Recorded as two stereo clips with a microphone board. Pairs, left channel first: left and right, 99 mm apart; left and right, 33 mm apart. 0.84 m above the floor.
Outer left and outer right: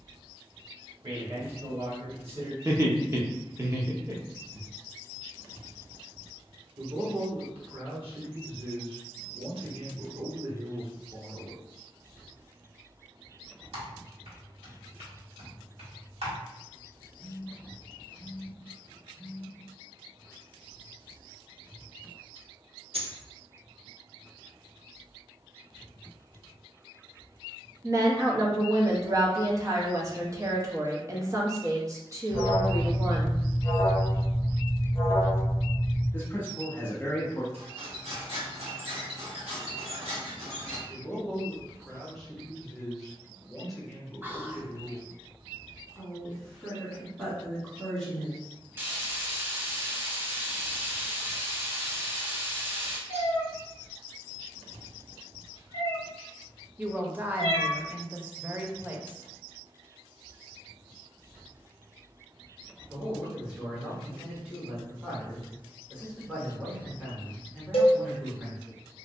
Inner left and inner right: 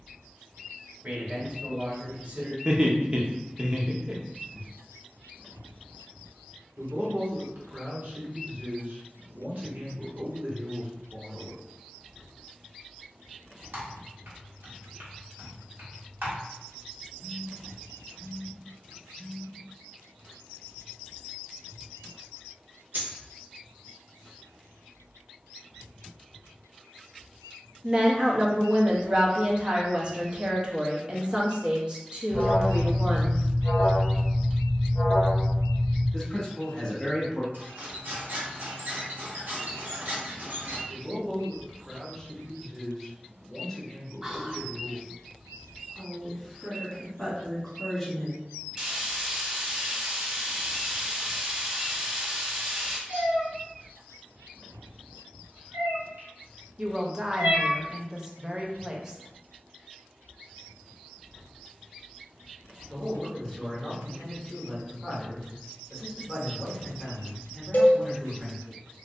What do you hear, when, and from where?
1.0 s a man speaking: 70° right (ahead or behind), 1.5 m
2.6 s laughter: 30° right (ahead or behind), 0.6 m
6.8 s a man speaking: 65° right (ahead or behind), 1.2 m
13.7 s typing on a keyboard: 75° right (ahead or behind), 1.4 m
17.2 s a phone buzzing: 45° right (ahead or behind), 1.5 m
22.9 s a dropped coin: 65° right (ahead or behind), 0.9 m
27.8 s a woman speaking: 30° right (ahead or behind), 0.8 m
32.3 s an alarm: 20° left (ahead or behind), 0.8 m
36.1 s a man speaking: 20° left (ahead or behind), 1.1 m
37.5 s cutlery clinking: 70° right (ahead or behind), 1.1 m
40.9 s a man speaking: 5° left (ahead or behind), 1.3 m
44.2 s whispering: 20° right (ahead or behind), 0.6 m
46.0 s a woman speaking: centre (ahead or behind), 1.8 m
48.8 s frying: 20° right (ahead or behind), 1.0 m
53.1 s a cat meowing: 80° right, 1.3 m
56.8 s a woman speaking: 20° right (ahead or behind), 0.6 m
62.9 s a man speaking: 5° right (ahead or behind), 1.3 m
67.7 s a cowbell: 65° left (ahead or behind), 0.7 m